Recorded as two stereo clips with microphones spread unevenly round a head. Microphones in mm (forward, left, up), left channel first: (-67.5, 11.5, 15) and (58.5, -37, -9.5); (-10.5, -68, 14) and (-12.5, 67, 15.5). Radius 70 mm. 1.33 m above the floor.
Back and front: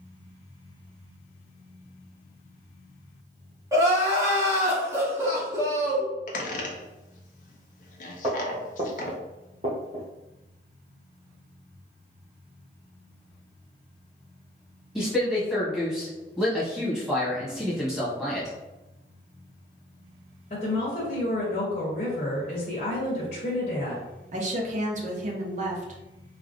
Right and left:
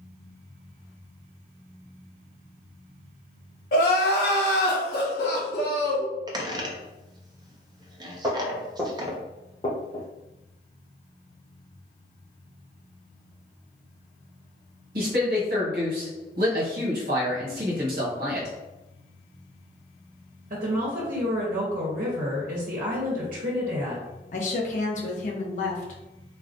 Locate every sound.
3.7 s crying: 95° right, 1.3 m
6.3 s a squeak: 150° left, 0.7 m
8.2 s footsteps: 30° left, 1.6 m; by 10.1 s 55° right, 2 m
14.9 s a man speaking: 65° left, 1.4 m
20.5 s a woman speaking: 120° left, 1.0 m
24.3 s a woman speaking: 50° right, 0.9 m